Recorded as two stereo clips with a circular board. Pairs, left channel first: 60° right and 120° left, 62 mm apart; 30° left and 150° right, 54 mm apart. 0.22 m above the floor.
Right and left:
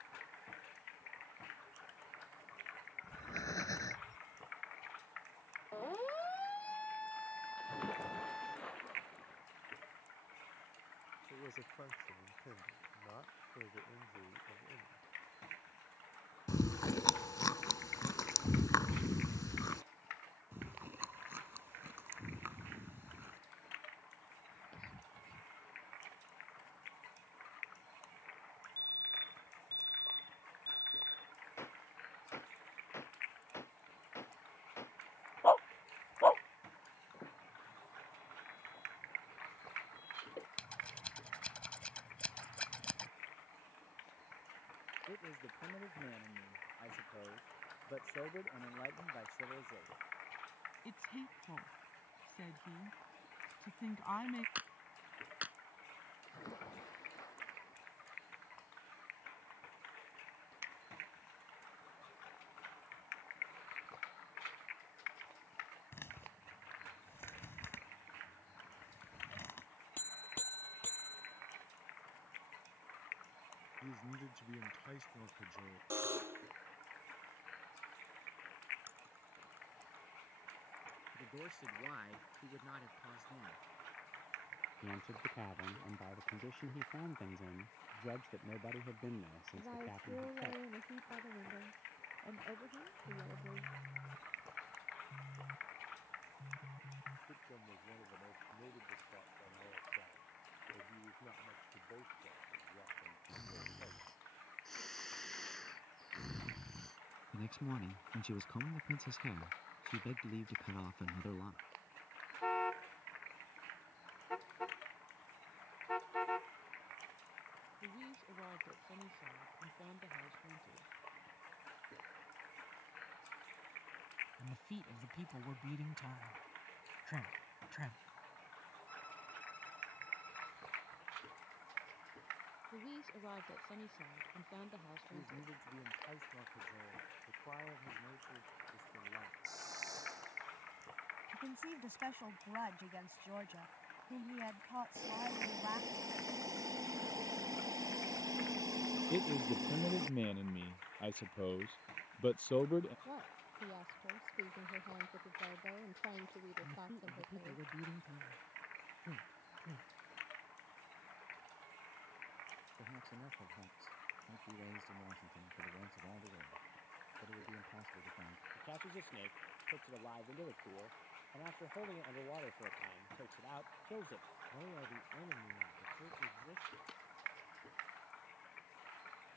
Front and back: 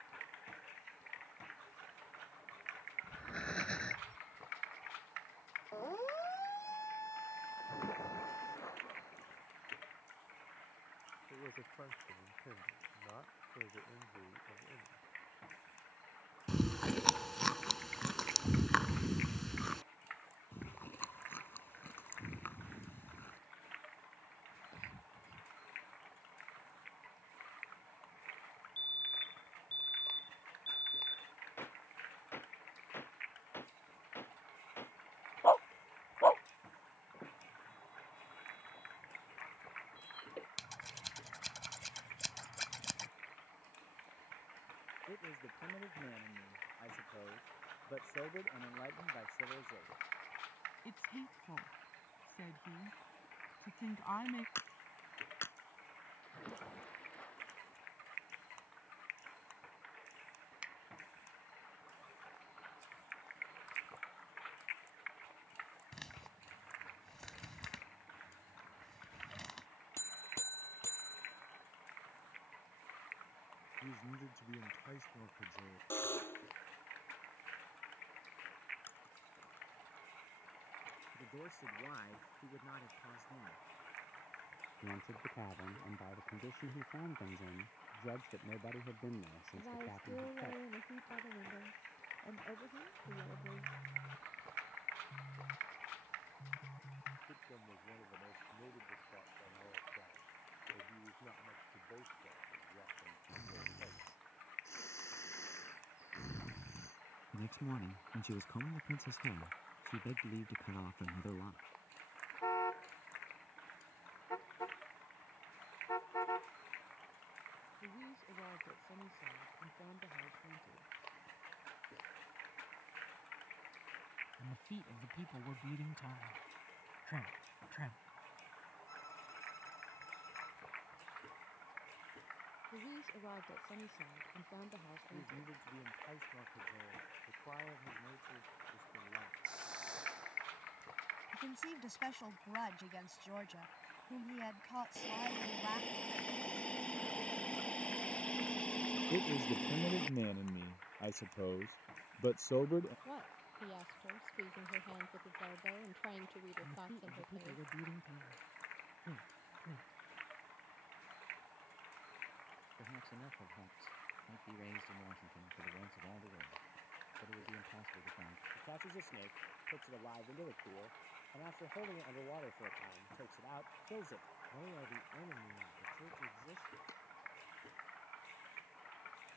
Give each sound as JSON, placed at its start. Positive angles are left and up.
{"t": 3.0, "sound": "breathing", "azimuth_deg": -40}
{"t": 5.7, "sound": "a siren", "azimuth_deg": 0}
{"t": 7.6, "sound": "a splash", "azimuth_deg": 15}
{"t": 11.3, "sound": "a man speaking", "azimuth_deg": -30}
{"t": 16.5, "sound": "chewing", "azimuth_deg": -55}
{"t": 20.5, "sound": "chewing", "azimuth_deg": 70}
{"t": 24.5, "sound": "whispering", "azimuth_deg": 15}
{"t": 28.8, "sound": "a fire alarm", "azimuth_deg": 95}
{"t": 31.6, "sound": "a gunshot", "azimuth_deg": -15}
{"t": 35.4, "sound": "a dog barking", "azimuth_deg": -5}
{"t": 37.1, "sound": "a squeak", "azimuth_deg": -35}
{"t": 40.6, "sound": "scissors", "azimuth_deg": -55}
{"t": 45.1, "sound": "a man speaking", "azimuth_deg": -10}
{"t": 50.9, "sound": "a woman speaking", "azimuth_deg": -5}
{"t": 54.5, "sound": "a clap", "azimuth_deg": 60}
{"t": 56.2, "sound": "a splash", "azimuth_deg": -35}
{"t": 60.6, "sound": "a finger snap", "azimuth_deg": 150}
{"t": 65.9, "sound": "a man speaking", "azimuth_deg": -45}
{"t": 70.0, "sound": "a buzzer", "azimuth_deg": 0}
{"t": 73.8, "sound": "a man speaking", "azimuth_deg": 40}
{"t": 75.9, "sound": "a buzzer", "azimuth_deg": 70}
{"t": 78.9, "sound": "chewing", "azimuth_deg": 70}
{"t": 81.1, "sound": "a man speaking", "azimuth_deg": 40}
{"t": 84.8, "sound": "a man speaking", "azimuth_deg": 25}
{"t": 89.5, "sound": "a woman speaking", "azimuth_deg": 50}
{"t": 92.8, "sound": "a phone buzzing", "azimuth_deg": 50}
{"t": 97.3, "sound": "a man speaking", "azimuth_deg": -25}
{"t": 103.3, "sound": "snoring", "azimuth_deg": 25}
{"t": 107.3, "sound": "a man speaking", "azimuth_deg": 5}
{"t": 112.4, "sound": "a car horn", "azimuth_deg": 20}
{"t": 117.8, "sound": "a woman speaking", "azimuth_deg": 45}
{"t": 124.4, "sound": "a man speaking", "azimuth_deg": 20}
{"t": 128.9, "sound": "a violin", "azimuth_deg": 5}
{"t": 132.7, "sound": "a woman speaking", "azimuth_deg": 15}
{"t": 135.1, "sound": "a man speaking", "azimuth_deg": -20}
{"t": 139.4, "sound": "a hiss", "azimuth_deg": 140}
{"t": 141.3, "sound": "a woman speaking", "azimuth_deg": 125}
{"t": 144.9, "sound": "a hiss", "azimuth_deg": 95}
{"t": 149.1, "sound": "a man speaking", "azimuth_deg": 5}
{"t": 153.1, "sound": "a woman speaking", "azimuth_deg": 120}
{"t": 156.6, "sound": "a man speaking", "azimuth_deg": 75}
{"t": 162.8, "sound": "a man speaking", "azimuth_deg": 100}
{"t": 168.6, "sound": "a man speaking", "azimuth_deg": 0}
{"t": 174.5, "sound": "a man speaking", "azimuth_deg": -5}
{"t": 176.9, "sound": "breaking glass", "azimuth_deg": 20}